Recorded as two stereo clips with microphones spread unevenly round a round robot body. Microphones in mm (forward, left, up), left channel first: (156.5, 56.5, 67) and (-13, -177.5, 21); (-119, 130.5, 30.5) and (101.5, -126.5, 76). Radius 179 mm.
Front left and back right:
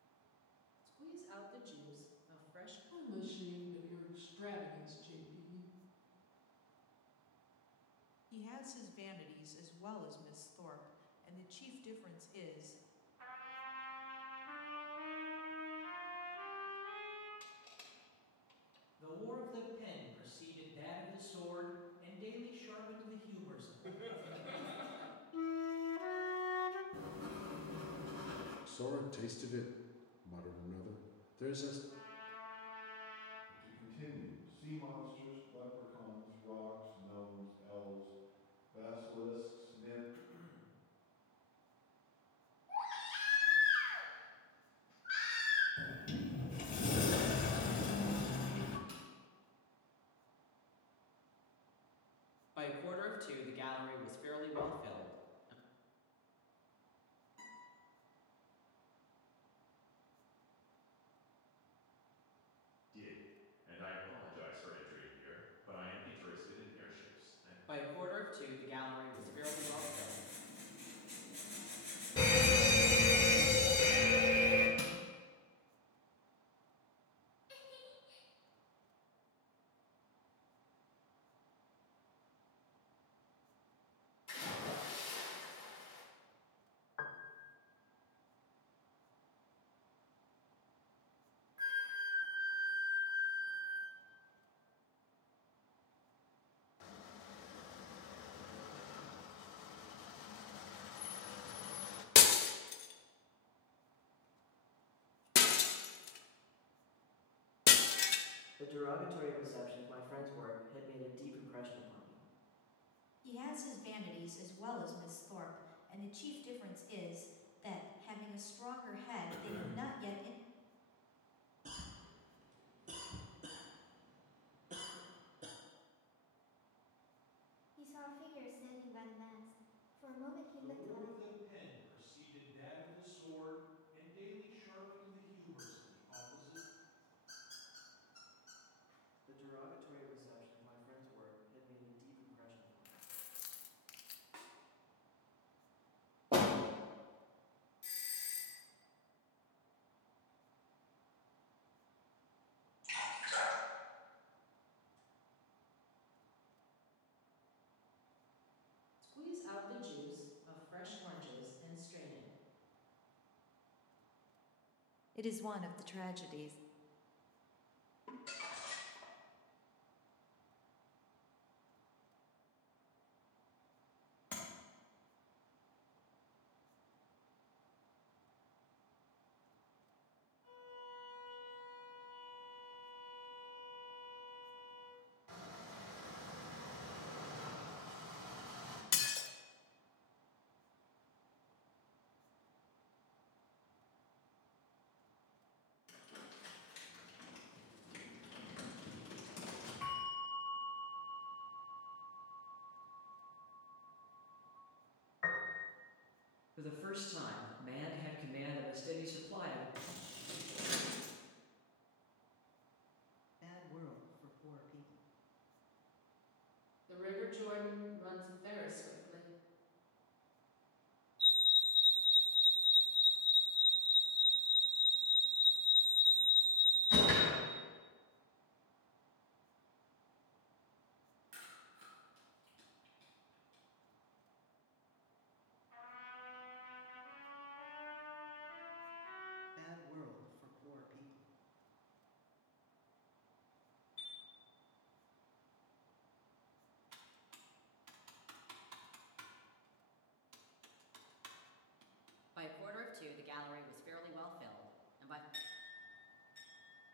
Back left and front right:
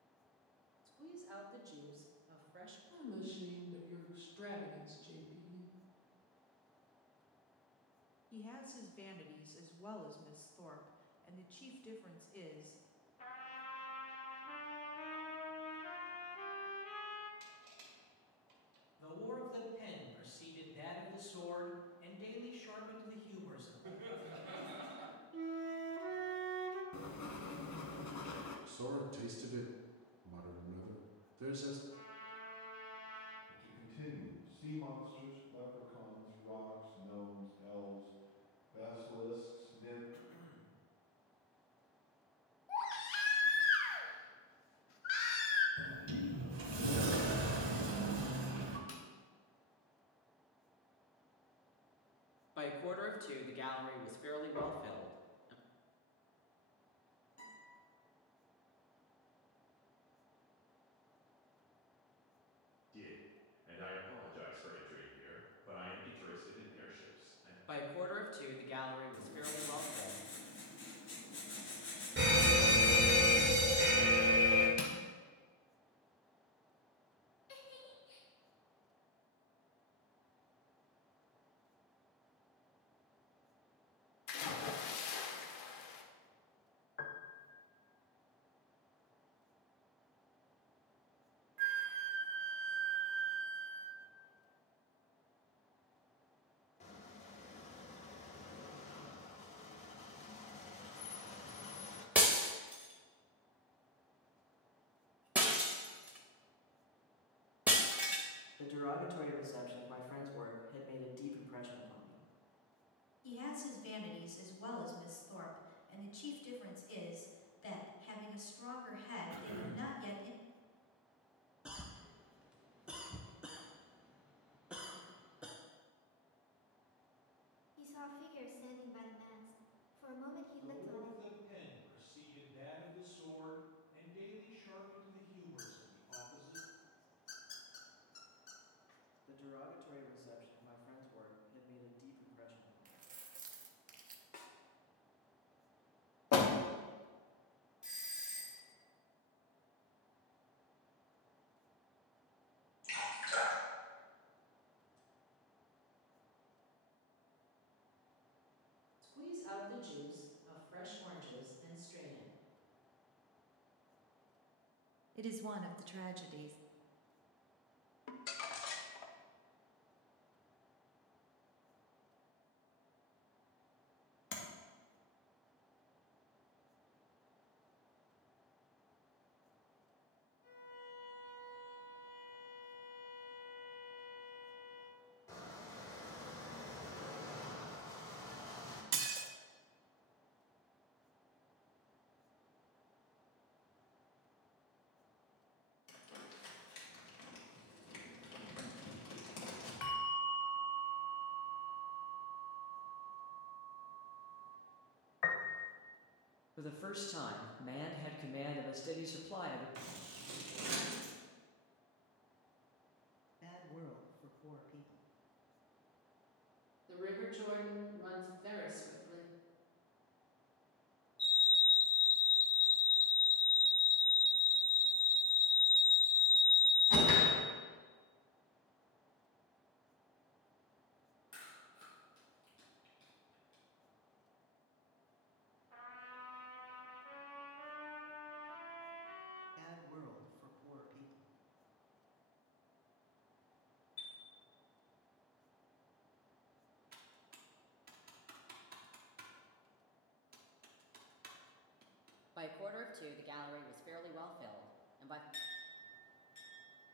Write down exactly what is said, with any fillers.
Squeeze out the juice of fresh. I'm ashamed of your extravagance, J P. He has his vanities as well as Miss Thorpe, and the chief difference is the war of the pen preceded that of the sword, and daily sharpened the humors of it. Sore taste of it, muttered another. There's a... To continue, sea monsters, leprechauns, rocks, gnomes, elves, basilisks, nymphs. By a quarter of two, the gallery was fairly well filled. Did, and I apologize for entering here, but I am interested in airships. And by a quarter of two, the gallery was fairly well filled. The derogatory reception of my friend's work had made a deep impression upon me. He has his vanities as well as Miss Thorpe, and the chief difference is that, having a stronger head, they did not yet... In he saw a figure standing by the mast. For a moment he looked on it. The war of the pen preceded that of the sword, and daily sharpened the humors of the opposite. The derogatory reception of my friend's work had made a deep impression upon me. Squeeze out the juice of fresh oranges and strain it. It is one of the tragedies. For the first time, man had command of a steady supply of it. Bad world for poor people. The River Jordan runs very swiftly. Bad world for poor people. By a quarter of two, the gallery was fairly well filled, and by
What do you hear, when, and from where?
0.8 s a woman speaking: 145° right, 2 m; by 2.8 s 100° right, 1.3 m
2.9 s a woman speaking: 145° right, 2.5 m
8.3 s a woman speaking: 50° left, 1.0 m
13.2 s a trumpet: 160° right, 1.1 m
17.4 s crushing: 45° right, 1.7 m
19.0 s a man speaking: 160° left, 2.5 m
23.8 s laughter: 75° right, 1.6 m
25.3 s a flute: 10° left, 0.7 m
26.9 s writing: 170° left, 1.1 m
28.7 s a man speaking: 10° right, 0.9 m
31.9 s a trumpet: 150° right, 1.9 m
33.5 s a man speaking: 150° left, 3 m
40.1 s throat clearing: 130° left, 1.9 m
42.7 s a baby crying: 125° left, 1.0 m
45.8 s a sliding door: 5° right, 1.0 m
48.9 s tapping: 170° left, 1.3 m
52.6 s a woman speaking: 85° left, 1.3 m
54.5 s knocking: 170° right, 3 m
57.4 s a guitar: 160° right, 3 m
62.9 s a man speaking: 150° right, 2.5 m
67.7 s a woman speaking: 135° left, 1.5 m
69.1 s writing: 175° left, 1.9 m
72.2 s a fire alarm: 20° right, 1.8 m
74.8 s tapping: 125° left, 1.4 m
77.5 s a giggle: 115° left, 2.5 m
84.3 s a splash: 130° left, 1.0 m
87.0 s a piano: 75° left, 0.5 m
91.6 s a flute: 60° right, 0.6 m
96.8 s a squeak: 60° left, 0.7 m
102.2 s breaking glass: 30° left, 0.5 m
108.6 s a man speaking: 150° left, 2 m
113.2 s a woman speaking: 80° left, 1.9 m
119.3 s throat clearing: 50° right, 1.9 m
121.7 s a cough: 145° right, 0.6 m
127.8 s a woman speaking: 140° left, 1.6 m
130.6 s a man speaking: 145° right, 3.5 m
135.6 s a squeak: 160° left, 1.2 m
139.3 s a man speaking: straight behind, 1.4 m
142.8 s keys jangling: 20° left, 0.7 m
144.3 s a snare drum: 160° right, 0.9 m
146.3 s a door slam: 165° left, 1.3 m
147.8 s a doorbell: 55° left, 0.9 m
152.8 s dripping: 165° right, 3.5 m
159.0 s a woman speaking: 100° right, 2 m
165.2 s a woman speaking: 55° right, 0.8 m
168.1 s crumpling: 130° left, 0.8 m
174.3 s tapping: 145° left, 1.4 m
180.4 s a violin: 165° right, 1.0 m
185.3 s a squeak: 145° right, 1.2 m
188.9 s dishes clattering: 5° left, 0.7 m
195.9 s crumpling: 115° left, 2 m
199.8 s a bell: 135° left, 0.7 m
205.2 s a piano: 115° left, 0.9 m
206.6 s a man speaking: 160° right, 0.9 m
209.8 s scissors: 95° right, 1.4 m
213.4 s a man speaking: 75° left, 0.8 m
216.9 s a woman speaking: 130° right, 2.5 m
221.2 s a fire alarm: 175° right, 2.0 m
226.9 s a whoosh: 100° left, 2.5 m
231.3 s chewing: 150° right, 3.5 m
235.7 s a trumpet: 125° right, 3 m
239.6 s a man speaking: 90° right, 1.2 m
244.0 s a chime: 115° left, 2.5 m
246.9 s typing on a keyboard: 115° right, 0.9 m
252.4 s a woman speaking: 130° right, 0.8 m
255.3 s a clink: 170° left, 3.5 m